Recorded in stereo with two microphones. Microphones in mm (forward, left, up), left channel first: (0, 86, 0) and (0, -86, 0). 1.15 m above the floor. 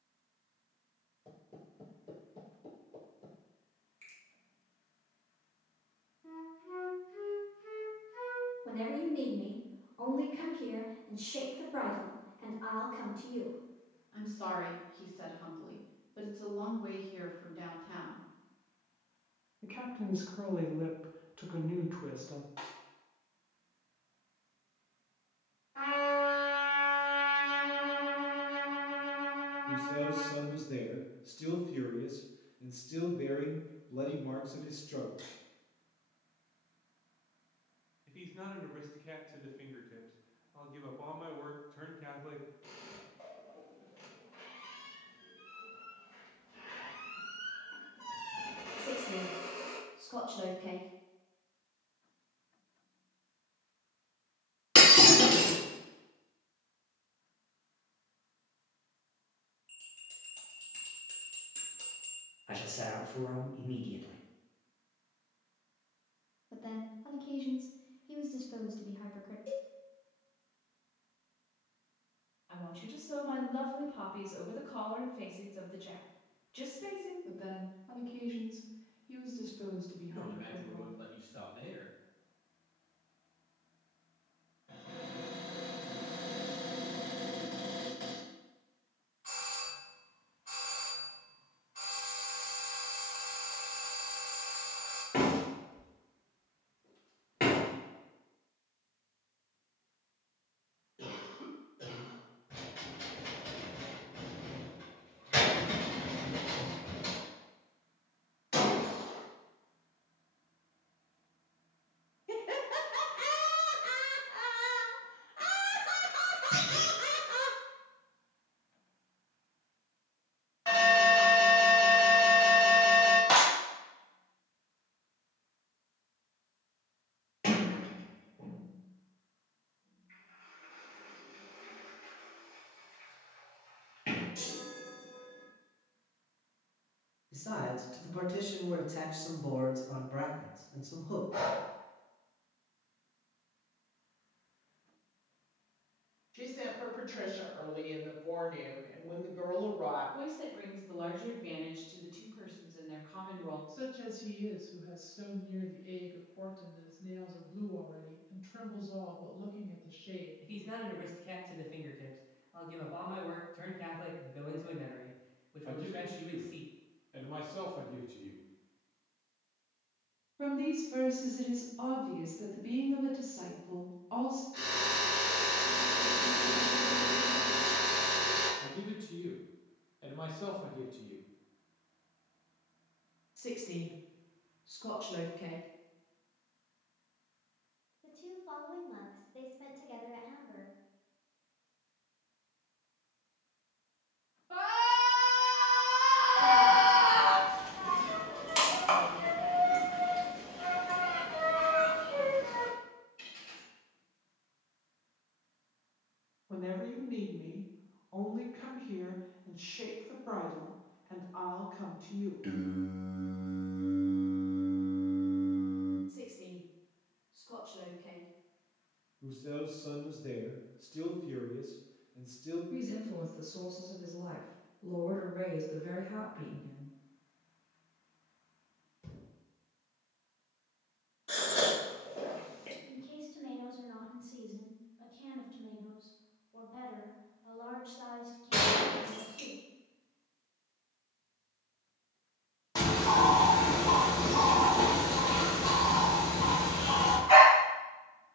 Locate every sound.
1.2 s footsteps: 5° left (ahead or behind), 1.5 m; by 3.4 s 45° left (ahead or behind), 1.5 m
4.0 s a finger snap: 40° right (ahead or behind), 0.7 m
6.2 s a flute: 15° left (ahead or behind), 1.2 m
8.7 s a woman speaking: 30° left (ahead or behind), 0.9 m
14.1 s a woman speaking: 30° left (ahead or behind), 1.2 m
19.6 s a woman speaking: 10° right (ahead or behind), 0.5 m
22.6 s a snare drum: 30° right (ahead or behind), 1.1 m
25.8 s a trumpet: 50° left (ahead or behind), 1.5 m
29.7 s a man speaking: 80° left, 0.6 m
35.2 s a camera shutter: 25° left (ahead or behind), 0.6 m
38.1 s a man speaking: 5° right (ahead or behind), 0.6 m
42.6 s a squeak: 20° left (ahead or behind), 1.1 m
48.8 s a woman speaking: 10° left (ahead or behind), 1.2 m
54.8 s breaking glass: 30° left (ahead or behind), 1.5 m
59.7 s a bell: 45° right (ahead or behind), 0.6 m
62.5 s a man speaking: 45° left (ahead or behind), 0.9 m
66.5 s a woman speaking: 25° left (ahead or behind), 0.6 m
69.5 s a cowbell: 10° left (ahead or behind), 0.9 m
72.5 s a woman speaking: 35° left (ahead or behind), 1.1 m
77.2 s a woman speaking: 30° left (ahead or behind), 0.8 m
80.1 s a man speaking: 65° left (ahead or behind), 1.4 m
84.7 s a cupboard door: 80° left, 1.3 m
89.2 s a doorbell: 45° left (ahead or behind), 1.8 m
95.1 s a door slam: 60° left (ahead or behind), 0.7 m
101.0 s a cough: 55° left (ahead or behind), 1.1 m
102.5 s a rattle: 10° left (ahead or behind), 1.3 m
108.5 s breaking glass: 70° left (ahead or behind), 1.5 m
112.3 s laughter: 60° left (ahead or behind), 0.5 m
116.5 s a clunk: 75° left (ahead or behind), 1.2 m
120.7 s an alarm: 15° left (ahead or behind), 1.6 m
123.3 s a clap: 5° left (ahead or behind), 1.3 m
127.4 s a sliding door: 60° left (ahead or behind), 0.9 m
134.3 s a chime: 60° left (ahead or behind), 0.9 m
137.3 s a man speaking: 80° left, 0.9 m
141.3 s breathing: 75° left (ahead or behind), 1.2 m
146.3 s a woman speaking: 20° left (ahead or behind), 1.3 m
150.1 s a woman speaking: 5° right (ahead or behind), 1.0 m
153.7 s a woman speaking: 65° left (ahead or behind), 1.4 m
160.4 s a man speaking: 5° left (ahead or behind), 1.3 m
165.6 s a man speaking: 65° left (ahead or behind), 1.2 m
170.4 s a woman speaking: 30° right (ahead or behind), 0.6 m
174.5 s a drill: 75° left (ahead or behind), 0.8 m
178.6 s a man speaking: 25° left (ahead or behind), 0.6 m
183.4 s a woman speaking: 75° left (ahead or behind), 0.6 m
188.0 s a woman speaking: 35° left (ahead or behind), 0.6 m
194.5 s a shout: 20° right (ahead or behind), 0.8 m
196.4 s a dropped coin: 5° right (ahead or behind), 0.8 m
203.2 s a dropped coin: 50° left (ahead or behind), 1.5 m
206.5 s a woman speaking: 15° left (ahead or behind), 1.0 m
212.4 s singing: 60° right (ahead or behind), 0.5 m
216.1 s a woman speaking: 70° left (ahead or behind), 1.2 m
219.2 s a man speaking: 20° left (ahead or behind), 1.0 m
222.7 s a woman speaking: 70° left (ahead or behind), 1.4 m
229.0 s a thud: 15° left (ahead or behind), 1.0 m
231.3 s a gasp: 35° left (ahead or behind), 0.8 m
232.8 s a woman speaking: 60° left (ahead or behind), 1.1 m
238.5 s a gunshot: 35° left (ahead or behind), 1.0 m
242.8 s a bird: 20° left (ahead or behind), 0.5 m
247.3 s a dog barking: 30° left (ahead or behind), 0.8 m